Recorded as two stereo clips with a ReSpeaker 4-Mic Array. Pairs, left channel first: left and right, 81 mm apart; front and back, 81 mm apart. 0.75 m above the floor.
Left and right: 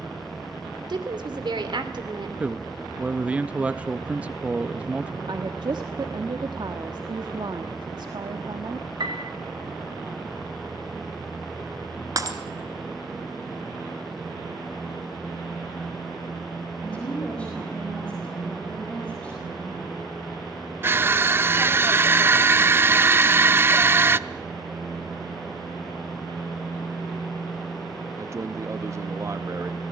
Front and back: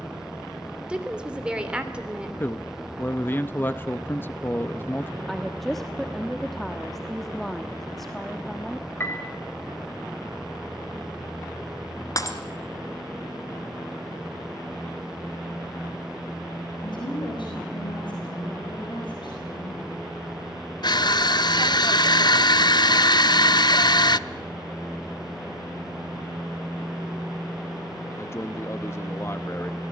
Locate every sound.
0.9 s a woman speaking: 105° right, 3 m
2.4 s a man speaking: 30° right, 0.7 m
5.2 s a woman speaking: 90° right, 1.1 m
9.0 s a piano: 60° right, 2.5 m
12.2 s breaking glass: 45° right, 2 m
16.8 s a woman speaking: 15° left, 5.5 m
20.8 s crushing: 30° right, 0.6 m
28.2 s a man speaking: 50° right, 0.7 m